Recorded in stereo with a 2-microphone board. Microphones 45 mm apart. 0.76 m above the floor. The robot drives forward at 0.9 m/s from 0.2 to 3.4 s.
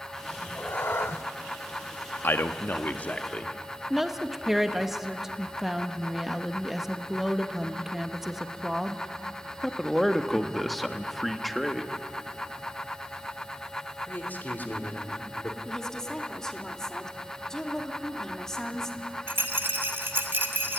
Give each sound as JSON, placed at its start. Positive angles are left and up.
{"t": 0.3, "sound": "a cat meowing", "side_deg": 40, "distance_m": 1.1}
{"t": 2.2, "sound": "a man speaking", "side_deg": 55, "distance_m": 0.9}
{"t": 3.9, "sound": "a woman speaking", "side_deg": -5, "distance_m": 1.0}
{"t": 9.6, "sound": "a man speaking", "side_deg": 0, "distance_m": 1.2}
{"t": 14.1, "sound": "a man speaking", "side_deg": 45, "distance_m": 2.5}
{"t": 15.7, "sound": "a woman speaking", "side_deg": 15, "distance_m": 2.0}
{"t": 19.3, "sound": "a rattle", "side_deg": -55, "distance_m": 1.6}